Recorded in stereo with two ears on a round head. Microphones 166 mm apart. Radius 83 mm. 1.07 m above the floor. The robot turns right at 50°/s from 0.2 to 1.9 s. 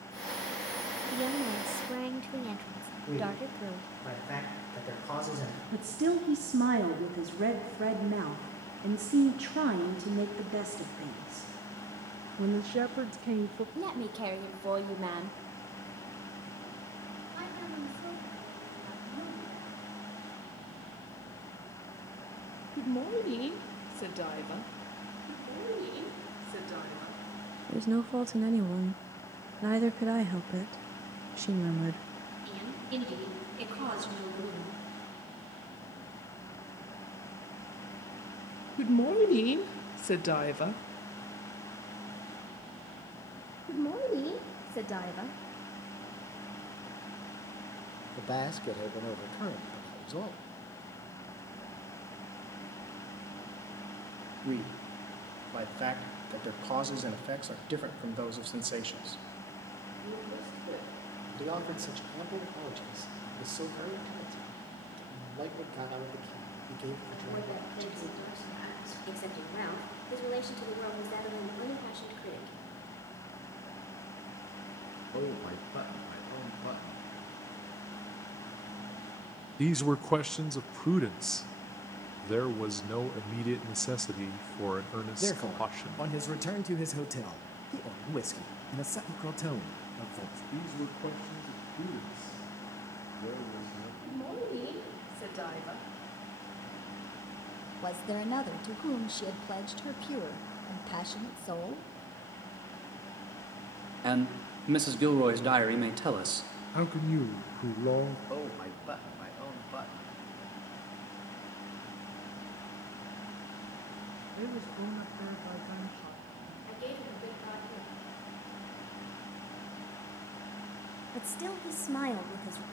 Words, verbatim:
The young man sprang to the entrance, Wait. darted through. By the fact that their causes and... But still he smiled with his red thread mouth and seemed trying to make the best of things. When the shepherds came for... Let me carry him for you, man. Good morning, said Diva. Good morning, said Diva. There's no fault in anyone. Neither could I help it, she murmured. And, indeed, it caused no gloom. Good morning, said Diva. Good morning, said Diva. The basket had been overturned, but that was all. We, by the fact that their causes and effects are different from those of sensations. They offered such ample apologies, was so very penitent, and like what got out of the key, he gave the joy back to the Excepting Ralph, his relation to the world was that of an unimpassioned critic. Oh, my button, my own button. These were questions of prudence. There was no immediate necessity for an earnest Therefore, caution. On his return to his hotel, he ordered whiskey in a sepulchral tone of voice. These were questions of prudence. There was no... Good morning, said Diva. Was there another to whom she had pledged her pure and passionate soul? And Missus Gilroy's diary may tell us. How can you, who long... Oh, my button, my own button. It was blown up there by gunshot. I gave him a good God hit. But still he smiled with his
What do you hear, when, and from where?
1.1 s a woman speaking: 50° right, 0.8 m; by 3.9 s 15° right, 0.8 m
3.1 s a man speaking: 15° left (ahead or behind), 4.5 m
5.7 s a woman speaking: 65° right (ahead or behind), 1.9 m
12.4 s a woman speaking: 60° right (ahead or behind), 0.6 m
13.8 s a woman speaking: 25° right (ahead or behind), 1.8 m
17.3 s a woman speaking: 50° right (ahead or behind), 5 m
22.8 s a woman speaking: 35° left (ahead or behind), 1.5 m
25.3 s a woman speaking: 75° right (ahead or behind), 4 m
27.7 s a woman speaking: 15° right (ahead or behind), 0.6 m
32.4 s a woman speaking: 40° right (ahead or behind), 9 m
38.8 s a woman speaking: 45° left (ahead or behind), 1.0 m
43.7 s a woman speaking: 15° left (ahead or behind), 1.1 m
48.2 s a man speaking: 25° left (ahead or behind), 1.0 m
54.4 s a man speaking: 30° right (ahead or behind), 2 m
60.0 s a man speaking: 55° right (ahead or behind), 4 m
61.4 s a man speaking: 30° right (ahead or behind), 3.5 m
67.1 s a woman speaking: 80° left, 4.5 m
69.1 s a woman speaking: 60° left (ahead or behind), 3.5 m
75.1 s a man speaking: 65° left (ahead or behind), 1.6 m
79.6 s a man speaking: 5° left (ahead or behind), 0.5 m
85.2 s a man speaking: 15° left (ahead or behind), 1.1 m
90.5 s a man speaking: 45° left (ahead or behind), 1.9 m
94.0 s a woman speaking: 15° left (ahead or behind), 5.5 m
97.8 s a woman speaking: 25° left (ahead or behind), 1.2 m
104.0 s a man speaking: 25° right (ahead or behind), 1.6 m
106.7 s a man speaking: 60° left (ahead or behind), 1.0 m
108.3 s a man speaking: 10° left (ahead or behind), 2.5 m
114.3 s a woman speaking: 80° right, 1.5 m
116.7 s a woman speaking: 45° left (ahead or behind), 4 m
121.1 s a woman speaking: 15° left (ahead or behind), 1.6 m